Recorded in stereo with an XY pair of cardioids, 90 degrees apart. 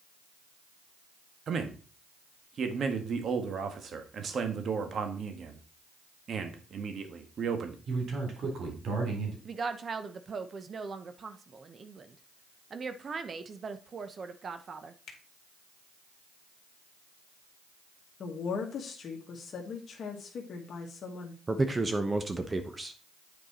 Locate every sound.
1.5 s a man speaking: 60° right, 1.5 m
7.9 s a man speaking: 70° right, 3.5 m
9.4 s a woman speaking: 45° right, 0.8 m
15.1 s a finger snap: 65° left, 1.8 m
18.2 s a woman speaking: 60° left, 1.4 m
21.5 s a man speaking: 25° right, 0.9 m